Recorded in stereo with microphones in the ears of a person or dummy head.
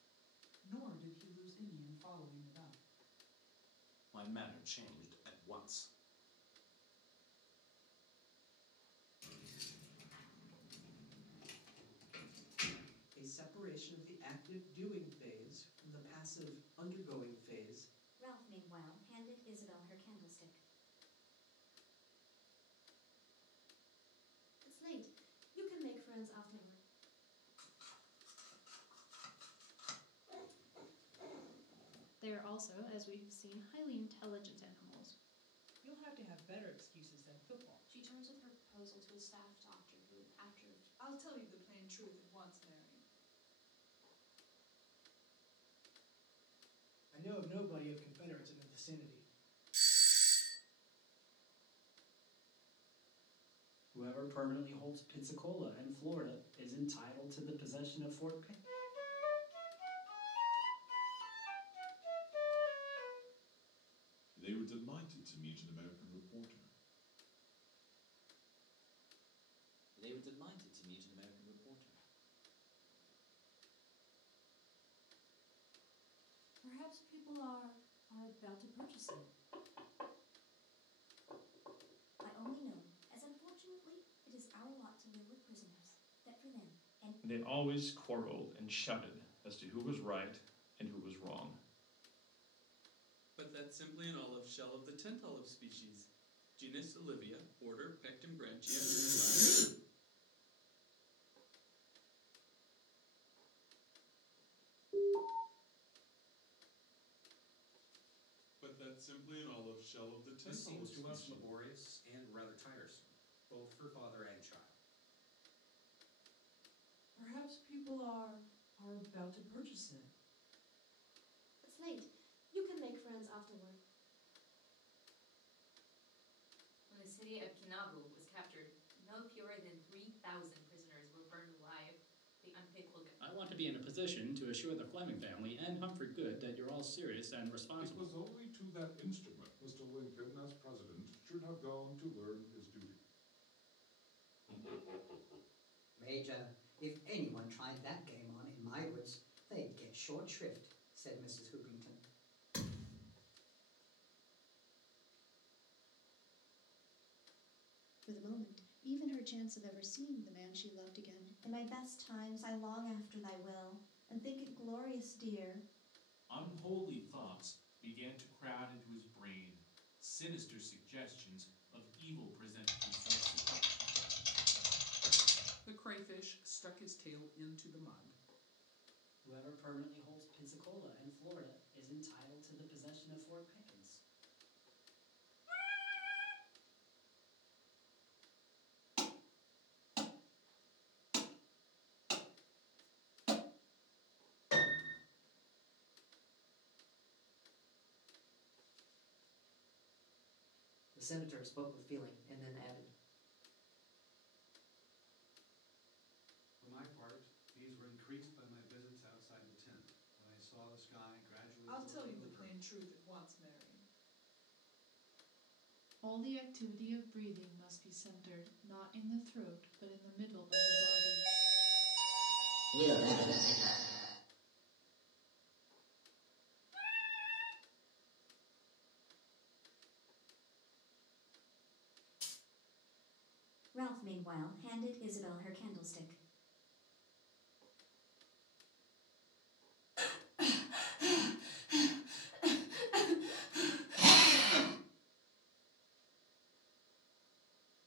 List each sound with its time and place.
0.6 s a woman speaking: 60° left (ahead or behind), 1.5 m; by 2.8 s 5° right (ahead or behind), 1.7 m
4.1 s a man speaking: 65° left (ahead or behind), 0.6 m
9.2 s keys jangling: 50° left (ahead or behind), 0.6 m
13.2 s a man speaking: 80° left, 1.0 m
18.2 s a woman speaking: centre (ahead or behind), 1.1 m
24.6 s a woman speaking: 50° left (ahead or behind), 1.2 m
27.6 s scissors: 50° left (ahead or behind), 0.9 m
30.3 s a cat meowing: 10° left (ahead or behind), 1.8 m
32.2 s a woman speaking: 60° left (ahead or behind), 0.6 m
35.8 s a woman speaking: 50° right (ahead or behind), 0.9 m
37.9 s a woman speaking: 5° left (ahead or behind), 1.7 m
41.0 s a woman speaking: 5° left (ahead or behind), 1.7 m
47.1 s a man speaking: 5° left (ahead or behind), 1.5 m
49.7 s a doorbell: 70° right (ahead or behind), 0.6 m
53.9 s a man speaking: 15° left (ahead or behind), 0.8 m
58.6 s a flute: 50° left (ahead or behind), 0.9 m
64.4 s a man speaking: 45° left (ahead or behind), 0.6 m
70.0 s a man speaking: 30° right (ahead or behind), 0.5 m
76.6 s a woman speaking: 55° left (ahead or behind), 0.7 m
78.8 s knocking: 10° left (ahead or behind), 1.5 m
82.2 s a woman speaking: 25° left (ahead or behind), 0.9 m
87.2 s a man speaking: 5° left (ahead or behind), 0.8 m
93.4 s a man speaking: 55° right (ahead or behind), 0.5 m
98.7 s a zipper: 45° left (ahead or behind), 1.1 m
104.9 s an alarm: 15° left (ahead or behind), 1.2 m
108.6 s a man speaking: 25° left (ahead or behind), 0.8 m
110.5 s a man speaking: 50° left (ahead or behind), 1.3 m
117.2 s a woman speaking: 35° left (ahead or behind), 1.9 m
121.6 s a woman speaking: 25° right (ahead or behind), 0.7 m
126.9 s a woman speaking: 5° left (ahead or behind), 1.5 m
133.2 s a man speaking: 40° right (ahead or behind), 0.6 m
137.8 s a man speaking: 25° left (ahead or behind), 1.7 m
144.5 s laughter: 25° left (ahead or behind), 1.8 m
146.0 s a man speaking: 10° left (ahead or behind), 1.3 m
152.5 s a thud: 5° left (ahead or behind), 1.9 m
158.1 s a woman speaking: 50° left (ahead or behind), 0.6 m
161.4 s a woman speaking: 15° left (ahead or behind), 0.9 m
166.3 s a man speaking: 80° left, 1.2 m
172.7 s typing on a keyboard: 25° left (ahead or behind), 1.0 m
175.7 s a woman speaking: 15° left (ahead or behind), 0.5 m
179.2 s a man speaking: 75° left (ahead or behind), 1.3 m
185.5 s singing: 70° left (ahead or behind), 0.8 m
189.0 s an alarm: 35° right (ahead or behind), 1.0 m
194.5 s a piano: 60° left (ahead or behind), 1.4 m
200.9 s a man speaking: 5° left (ahead or behind), 1.2 m
206.6 s a man speaking: 25° left (ahead or behind), 1.9 m
211.7 s a woman speaking: 15° left (ahead or behind), 1.8 m
216.0 s a woman speaking: 45° right (ahead or behind), 0.5 m
220.5 s a doorbell: 45° right (ahead or behind), 0.8 m
226.7 s singing: 40° left (ahead or behind), 1.4 m
232.2 s a dropped coin: 30° left (ahead or behind), 1.4 m
233.7 s a woman speaking: 5° right (ahead or behind), 0.8 m
240.0 s breathing: 20° left (ahead or behind), 1.4 m
244.0 s a drill: 35° right (ahead or behind), 0.8 m